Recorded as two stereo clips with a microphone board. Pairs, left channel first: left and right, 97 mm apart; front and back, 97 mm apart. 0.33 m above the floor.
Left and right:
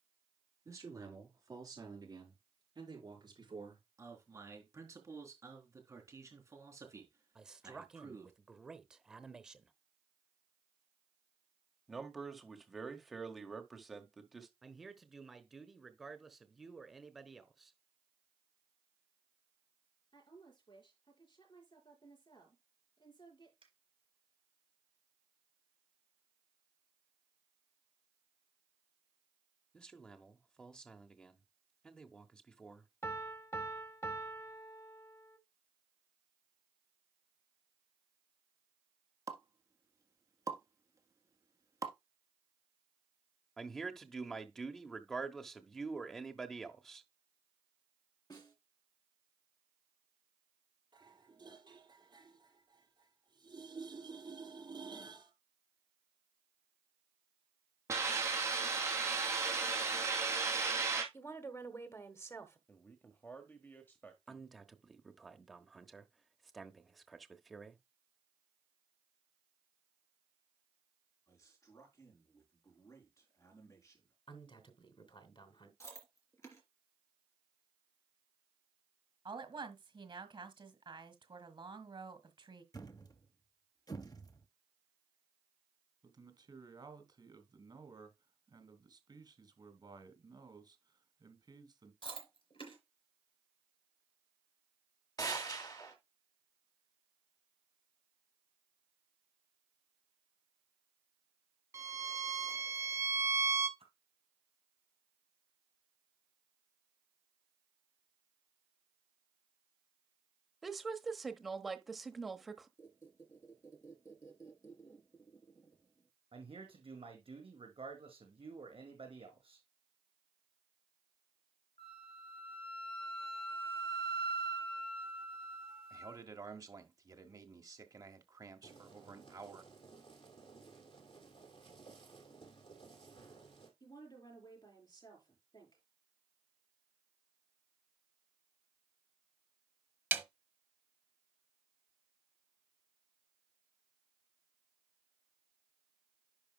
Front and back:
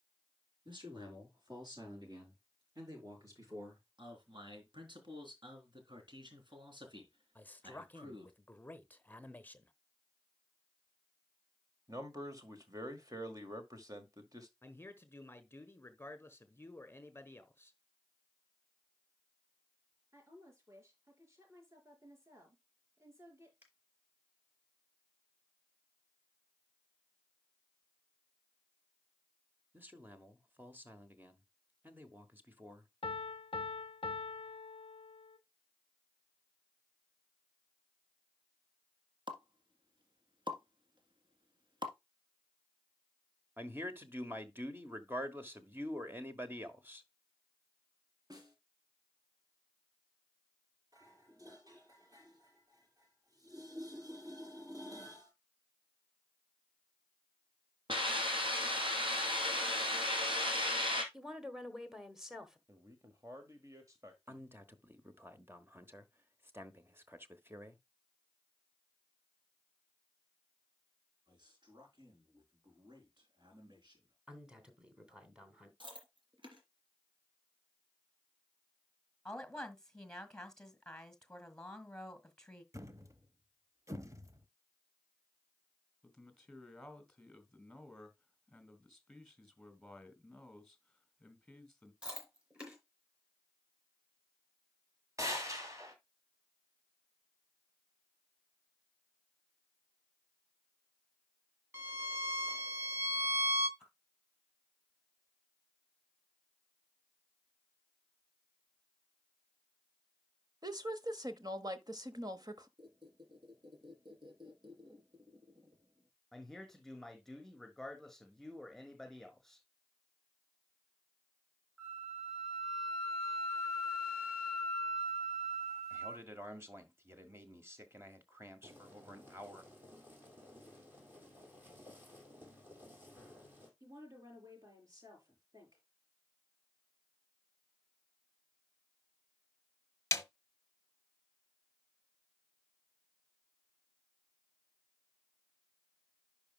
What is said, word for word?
Mister Lamel falls silent again, and they walk as before. Of my principles of the Cartesian philosophy. I struck I in with great animation. Numbers which very fairly represent the distance. I'm here to do my duty regardless of you or anybody else. I almost wish I could shut myself up in a cell, and so get... Mister Lamel falls silent again, and they walk as before. I'm here to do my duty regardless of you or anybody else. He wanted to run away by himself. And we can hardly be expected. Undoubtedly, replied Dom Hunter, stamping his crutch with fury. I struck in with great animation. Undoubtedly, replied Dom Hunter. All at once, he now cast his eyes toward a long row of trees. But the materiality of the knower and of the species whereby it knows impedes the... This was the signal, like the signal for... I'm here to do my duty regardless of you or anybody else. I held it at arm's length, yet it made me sick and I had cramps for over an hour. He wanted to run away by himself and think.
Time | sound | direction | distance
0.7 | a man speaking | 145° right | 5 m
4.0 | a man speaking | 145° right | 3 m
7.3 | a man speaking | 20° right | 0.8 m
11.9 | a man speaking | straight behind | 1.8 m
14.6 | a man speaking | 5° right | 1.3 m
20.1 | a woman speaking | 120° left | 5.5 m
23.6 | a finger snap | 110° right | 5 m
29.7 | a man speaking | 155° left | 1.3 m
33.0 | a piano | 30° left | 0.5 m
39.3 | a pop | 145° right | 1.6 m
43.6 | a man speaking | 165° left | 1.3 m
48.3 | a snare drum | 130° left | 3 m
50.9 | dishes clattering | 130° right | 6 m
57.9 | a hiss | 150° right | 2.5 m
61.1 | a woman speaking | 100° left | 1.5 m
62.7 | a man speaking | 145° left | 1.2 m
64.3 | a man speaking | 175° left | 1.0 m
71.3 | a man speaking | 140° left | 4.5 m
74.3 | a man speaking | 100° left | 2.5 m
75.8 | chewing | 145° left | 3 m
79.2 | a woman speaking | 80° right | 1.6 m
82.7 | a thud | 130° left | 0.8 m
86.0 | a man speaking | 85° right | 2 m
92.0 | chewing | 100° left | 4.5 m
95.2 | a gunshot | 130° left | 2.5 m
101.7 | a violin | 130° right | 1.2 m
103.8 | a whoosh | 95° right | 3.5 m
110.6 | a woman speaking | straight behind | 1.1 m
112.8 | a squeak | 145° left | 3.5 m
116.3 | a man speaking | 85° right | 5 m
121.8 | a flute | 95° left | 5 m
125.9 | a man speaking | 125° right | 1.5 m
128.6 | boiling | 110° left | 3 m
133.8 | a woman speaking | 130° left | 5.5 m
140.1 | a snare drum | 35° right | 0.9 m